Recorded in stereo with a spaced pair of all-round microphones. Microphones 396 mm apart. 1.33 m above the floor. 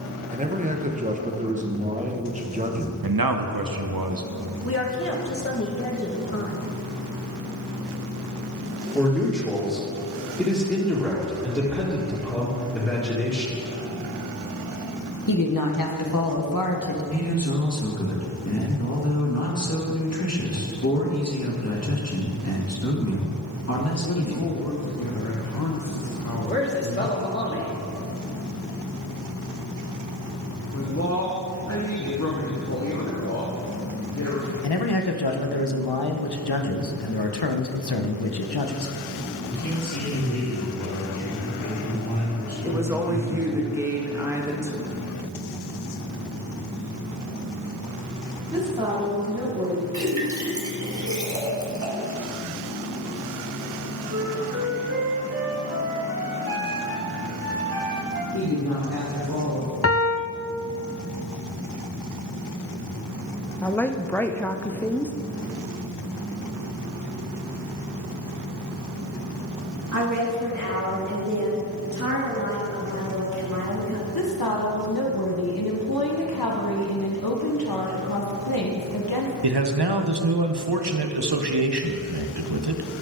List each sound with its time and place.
0.3 s a man speaking: 20° right (ahead or behind), 1.0 m
3.0 s a man speaking: 60° right (ahead or behind), 0.8 m
4.6 s a woman speaking: 35° left (ahead or behind), 1.5 m
8.9 s a man speaking: 5° left (ahead or behind), 1.7 m
15.3 s a woman speaking: 55° left (ahead or behind), 1.1 m
17.1 s a man speaking: 40° left (ahead or behind), 1.7 m
24.0 s a man speaking: 60° left (ahead or behind), 0.8 m
26.5 s a man speaking: 25° left (ahead or behind), 1.9 m
30.7 s a man speaking: 40° left (ahead or behind), 1.1 m
34.6 s a man speaking: 75° left (ahead or behind), 0.9 m
39.4 s a man speaking: 75° left (ahead or behind), 3.5 m
42.6 s a woman speaking: 5° right (ahead or behind), 1.4 m
48.5 s a woman speaking: 10° right (ahead or behind), 3.5 m
49.9 s a splash: 45° right (ahead or behind), 1.6 m
54.1 s a flute: 65° right (ahead or behind), 2 m
58.3 s a woman speaking: 60° left (ahead or behind), 3 m
59.8 s a piano: 35° left (ahead or behind), 0.6 m
63.6 s a woman speaking: 5° left (ahead or behind), 0.6 m
69.9 s a woman speaking: 45° right (ahead or behind), 2.5 m
74.2 s a woman speaking: 65° left (ahead or behind), 1.2 m
79.4 s a man speaking: 75° right (ahead or behind), 0.8 m